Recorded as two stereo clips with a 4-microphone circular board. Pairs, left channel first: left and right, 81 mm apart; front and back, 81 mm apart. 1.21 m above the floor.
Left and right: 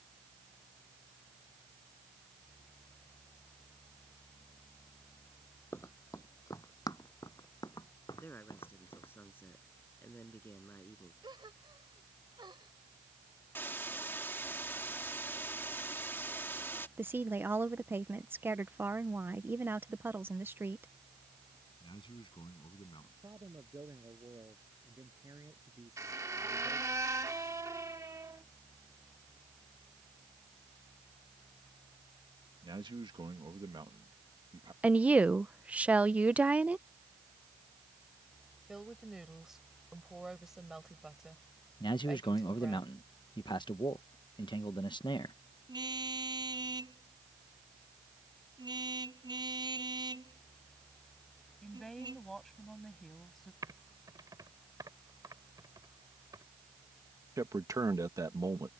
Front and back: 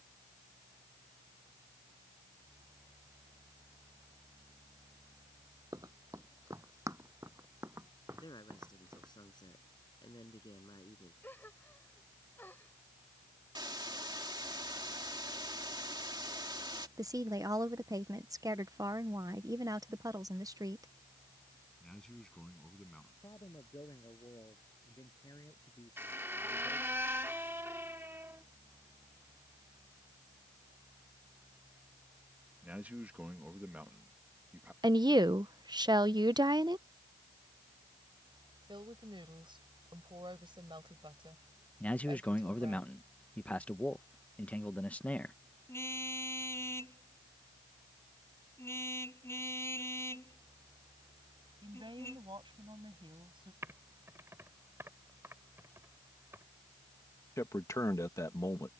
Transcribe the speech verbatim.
There I rested until sunset, and then began my evening. The seed lay all over the pavement, scattered far and wide, even out to the puddles in the street. As he was going over the mountain. The problem of building a world and then tearing it to pieces. As he was going over the mountain. He and you, shall you die in it? Fill with the noodles and pour over some melted butter. And as he was going over the mountain, he passed a wolf, entangled in a snare. In vain the watchman on the hill took... Shep returned at that moment.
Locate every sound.
5.7 s running footsteps: 145° left; by 9.1 s 125° left
8.2 s a man speaking: 25° left
11.2 s a gasp: 65° right
13.6 s a hiss: 155° left
17.0 s a woman speaking: 150° right
21.8 s a man speaking: 80° left
23.2 s a man speaking: 40° right
26.0 s a squeak: 130° right
32.6 s a man speaking: 110° right
34.8 s a woman speaking: 160° right
38.7 s a woman speaking: 175° right
41.8 s a man speaking: 70° left
45.7 s a car horn: 60° right
51.6 s a woman speaking: 175° left
53.6 s typing on a keyboard: 125° right
57.4 s a man speaking: 50° right